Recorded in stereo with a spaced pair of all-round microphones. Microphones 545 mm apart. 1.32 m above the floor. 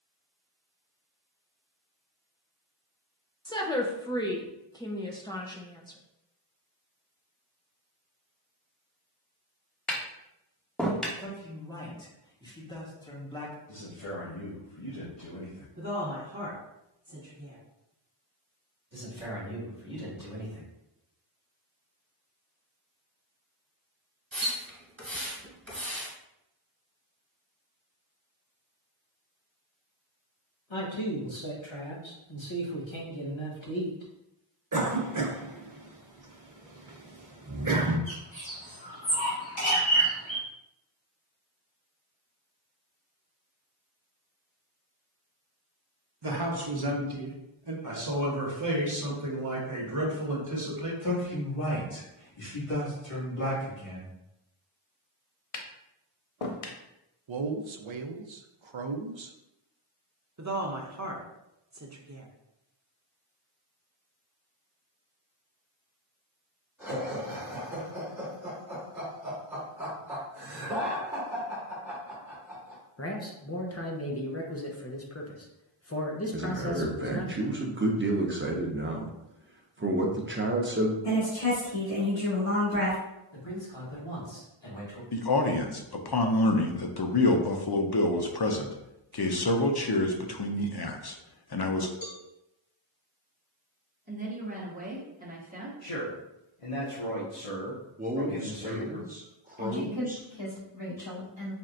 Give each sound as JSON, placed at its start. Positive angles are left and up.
{"t": 3.5, "sound": "a woman speaking", "side_deg": 10, "distance_m": 0.6}
{"t": 9.9, "sound": "tapping", "side_deg": 0, "distance_m": 0.9}
{"t": 11.2, "sound": "a man speaking", "side_deg": 10, "distance_m": 1.0}
{"t": 13.7, "sound": "a man speaking", "side_deg": 70, "distance_m": 1.1}
{"t": 15.8, "sound": "a woman speaking", "side_deg": -30, "distance_m": 1.6}
{"t": 18.9, "sound": "a man speaking", "side_deg": -10, "distance_m": 1.9}
{"t": 24.3, "sound": "a splash", "side_deg": -40, "distance_m": 1.4}
{"t": 30.7, "sound": "a man speaking", "side_deg": 55, "distance_m": 1.2}
{"t": 34.7, "sound": "a cough", "side_deg": -35, "distance_m": 0.8}
{"t": 38.1, "sound": "a bird", "side_deg": 55, "distance_m": 1.6}
{"t": 46.2, "sound": "a man speaking", "side_deg": -45, "distance_m": 0.8}
{"t": 47.8, "sound": "a man speaking", "side_deg": -35, "distance_m": 1.1}
{"t": 51.0, "sound": "a man speaking", "side_deg": 70, "distance_m": 1.9}
{"t": 55.5, "sound": "tapping", "side_deg": 80, "distance_m": 0.7}
{"t": 57.3, "sound": "a man speaking", "side_deg": -60, "distance_m": 0.5}
{"t": 60.4, "sound": "a woman speaking", "side_deg": -30, "distance_m": 0.6}
{"t": 66.8, "sound": "laughter", "side_deg": -5, "distance_m": 1.9}
{"t": 73.0, "sound": "a man speaking", "side_deg": 25, "distance_m": 0.6}
{"t": 76.3, "sound": "a man speaking", "side_deg": -20, "distance_m": 0.6}
{"t": 81.0, "sound": "a woman speaking", "side_deg": 70, "distance_m": 2.0}
{"t": 83.3, "sound": "a man speaking", "side_deg": 50, "distance_m": 1.7}
{"t": 85.1, "sound": "a man speaking", "side_deg": 45, "distance_m": 0.5}
{"t": 92.0, "sound": "a cowbell", "side_deg": 40, "distance_m": 0.8}
{"t": 94.1, "sound": "a woman speaking", "side_deg": -15, "distance_m": 1.1}
{"t": 95.8, "sound": "a man speaking", "side_deg": 70, "distance_m": 0.9}
{"t": 98.0, "sound": "a man speaking", "side_deg": -15, "distance_m": 0.8}
{"t": 99.6, "sound": "a woman speaking", "side_deg": 80, "distance_m": 2.0}